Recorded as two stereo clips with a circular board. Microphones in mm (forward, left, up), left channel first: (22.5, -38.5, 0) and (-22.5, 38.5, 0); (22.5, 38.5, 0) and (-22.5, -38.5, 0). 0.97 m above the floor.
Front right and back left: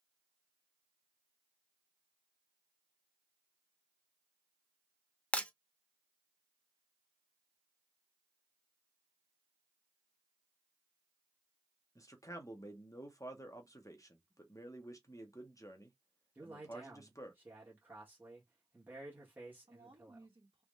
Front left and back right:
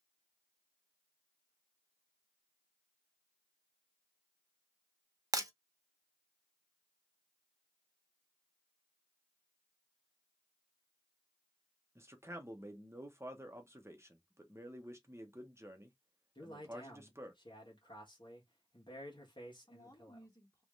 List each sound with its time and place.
5.3 s breaking glass: 125° right, 0.7 m
11.9 s a man speaking: 80° right, 1.1 m
16.4 s a man speaking: 55° left, 1.7 m
19.7 s a woman speaking: 105° left, 1.3 m